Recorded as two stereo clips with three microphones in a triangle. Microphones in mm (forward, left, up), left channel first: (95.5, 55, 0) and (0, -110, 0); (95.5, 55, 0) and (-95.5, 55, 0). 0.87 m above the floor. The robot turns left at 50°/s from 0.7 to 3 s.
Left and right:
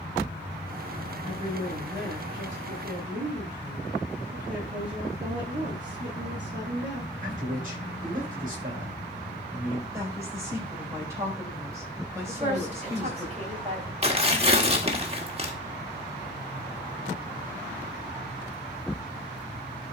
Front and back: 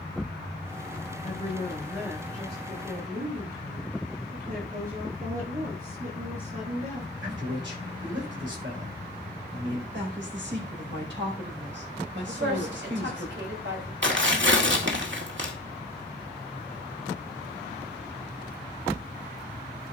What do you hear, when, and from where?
1.2 s a woman speaking: 55° right, 8 m; by 7.1 s 145° right, 8 m
7.2 s a man speaking: 165° right, 6.5 m
9.9 s a woman speaking: 165° left, 5 m
12.3 s a woman speaking: 175° right, 5.5 m
14.0 s tearing paper: 175° right, 1.8 m